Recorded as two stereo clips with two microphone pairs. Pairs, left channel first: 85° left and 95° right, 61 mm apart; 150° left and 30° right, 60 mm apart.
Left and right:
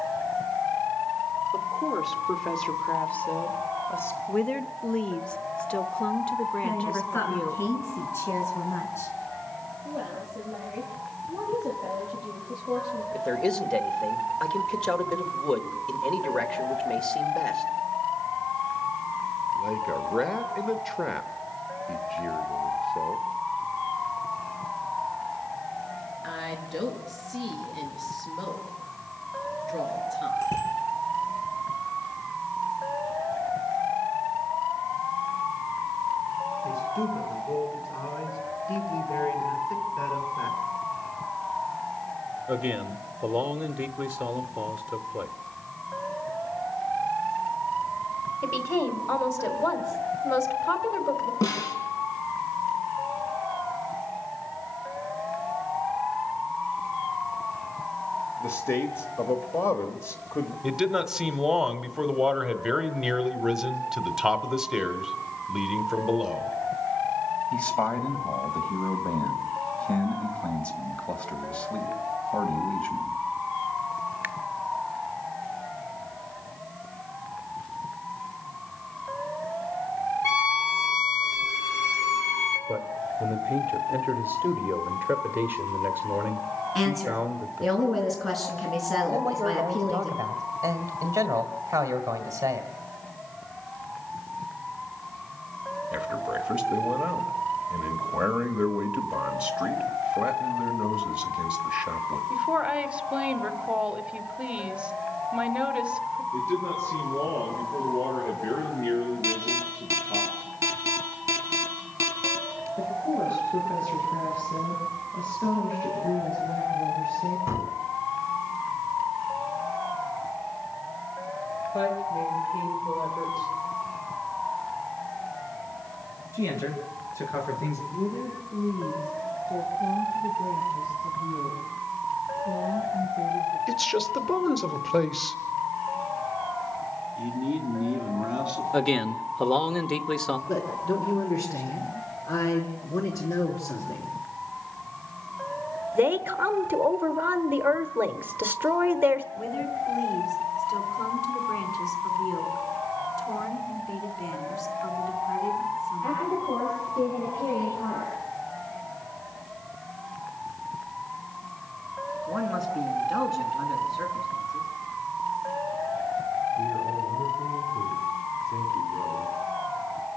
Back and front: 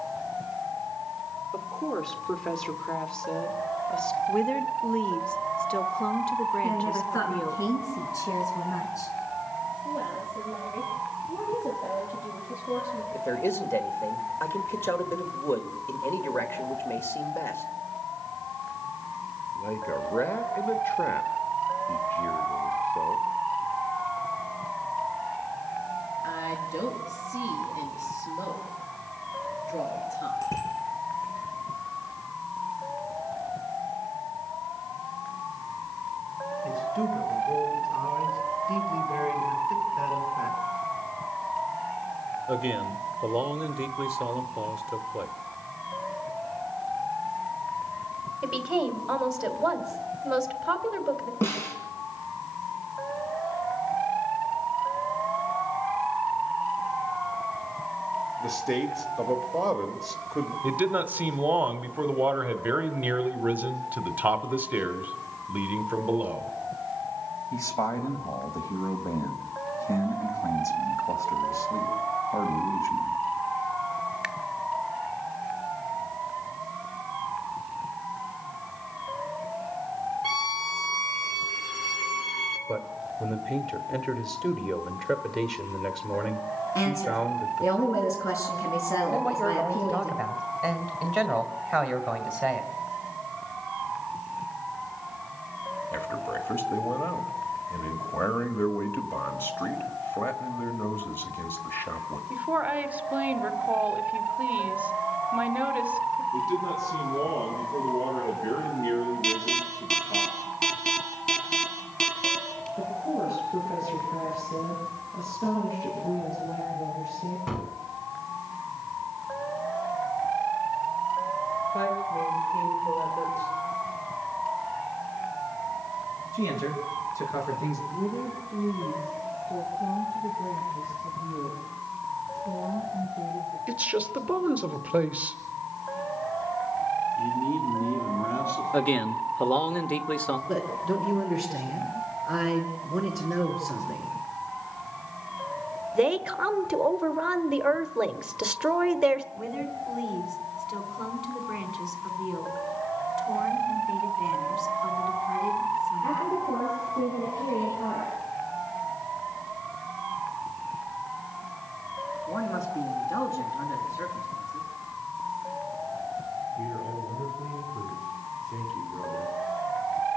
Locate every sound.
1.5 s a woman speaking: 130° right, 1.3 m; by 4.2 s 85° left, 1.6 m
4.3 s a woman speaking: 120° left, 0.8 m
6.6 s a woman speaking: 135° left, 6 m
9.8 s a woman speaking: 175° right, 7 m
13.1 s a man speaking: 160° left, 1.6 m
19.6 s a man speaking: 175° left, 1.0 m
26.2 s a woman speaking: 175° left, 5.5 m
30.4 s a bicycle bell: 130° left, 5.5 m
36.6 s a man speaking: 55° left, 4.5 m
42.5 s a man speaking: 70° right, 1.0 m
48.4 s a woman speaking: 50° left, 2.5 m
51.4 s a snare drum: 105° left, 4 m
58.4 s a man speaking: 60° left, 1.3 m
60.6 s a man speaking: 20° right, 1.1 m
67.5 s a man speaking: 155° left, 2.5 m
74.2 s a finger snap: 85° right, 0.7 m
80.2 s a violin: 55° left, 3 m
82.7 s a man speaking: 120° right, 1.2 m
86.8 s a woman speaking: 175° left, 6.5 m
89.1 s a man speaking: 125° right, 1.7 m
95.9 s a man speaking: 160° right, 1.5 m
102.3 s a woman speaking: 45° right, 1.1 m
106.3 s a man speaking: 140° left, 8.5 m
109.2 s an alarm: 130° right, 4.5 m
112.8 s a woman speaking: 150° left, 9 m
117.5 s a gunshot: 120° right, 1.9 m
121.7 s a woman speaking: 105° left, 9.5 m
126.3 s a man speaking: 125° left, 6.5 m
127.9 s a woman speaking: 115° left, 6.5 m
133.7 s a man speaking: straight ahead, 1.0 m
137.2 s a man speaking: 165° right, 4 m
138.7 s a man speaking: 155° left, 0.9 m
140.5 s a man speaking: 60° left, 4 m
145.9 s a woman speaking: 85° right, 0.9 m
149.3 s a woman speaking: 55° left, 3.5 m
156.0 s a woman speaking: 135° left, 10 m
162.3 s a man speaking: straight behind, 4.5 m
166.5 s a man speaking: 60° left, 4 m